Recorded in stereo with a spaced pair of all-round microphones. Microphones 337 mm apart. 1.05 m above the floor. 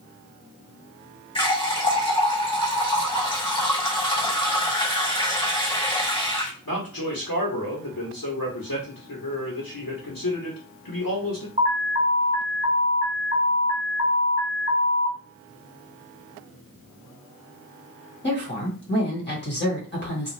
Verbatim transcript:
Mountjoy Scarborough had been so represented to her that she had considered it to be almost a Therefore, when at dessert upon a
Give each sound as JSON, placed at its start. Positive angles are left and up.
{"t": 1.4, "sound": "a running tap", "side_deg": 15, "distance_m": 1.3}
{"t": 6.7, "sound": "a man speaking", "side_deg": 75, "distance_m": 0.9}
{"t": 11.6, "sound": "an alarm", "side_deg": -20, "distance_m": 0.9}
{"t": 18.2, "sound": "a woman speaking", "side_deg": 30, "distance_m": 1.6}